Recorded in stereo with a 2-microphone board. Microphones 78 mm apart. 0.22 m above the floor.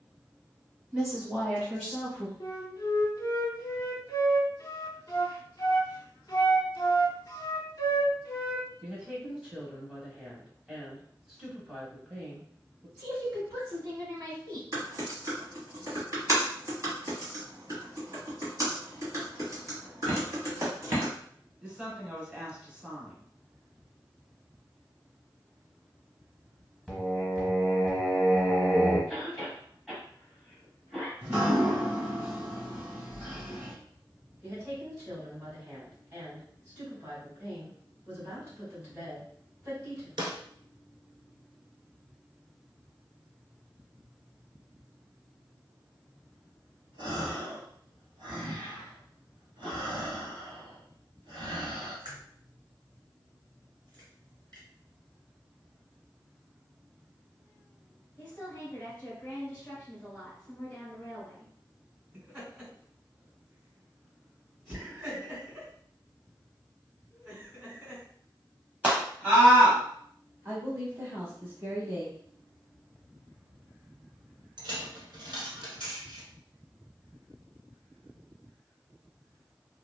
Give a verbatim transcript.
Missus Wyatt herself would... He had taken the children by the hand and, stupefied with pain... See if you could put something under my feet. It's something I was asked to sign. He had taken the children by the hand and, stupefied with pain, was about to put them to bed, but Dieter... They still hankered after a grand destruction of the lot somewhere down the railway. Ah! I will leave the house this very day.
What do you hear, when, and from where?
0.9 s a woman speaking: 20° right (ahead or behind), 1.9 m; by 2.3 s 20° left (ahead or behind), 1.5 m
2.4 s a flute: 45° left (ahead or behind), 0.6 m
8.8 s a woman speaking: 5° right (ahead or behind), 1.0 m
13.0 s a woman speaking: 50° right (ahead or behind), 1.6 m
14.7 s typing on a keyboard: 40° right (ahead or behind), 1.0 m
20.1 s hammering: 40° right (ahead or behind), 1.1 m
21.6 s a woman speaking: 15° right (ahead or behind), 1.0 m
26.9 s singing: centre (ahead or behind), 1.0 m
29.1 s a cough: 5° right (ahead or behind), 1.5 m
31.2 s dripping: 20° right (ahead or behind), 1.4 m
34.4 s a woman speaking: 30° right (ahead or behind), 1.7 m
40.2 s a snare drum: 80° right, 0.7 m
47.0 s a gasp: 70° right (ahead or behind), 1.3 m
52.0 s a crack: 60° right (ahead or behind), 1.9 m
58.2 s a woman speaking: 20° left (ahead or behind), 1.1 m
62.1 s laughter: 15° right (ahead or behind), 1.8 m
68.8 s a scream: 20° right (ahead or behind), 1.0 m
70.5 s a woman speaking: 25° right (ahead or behind), 1.1 m
74.6 s a dropped coin: 65° right (ahead or behind), 1.1 m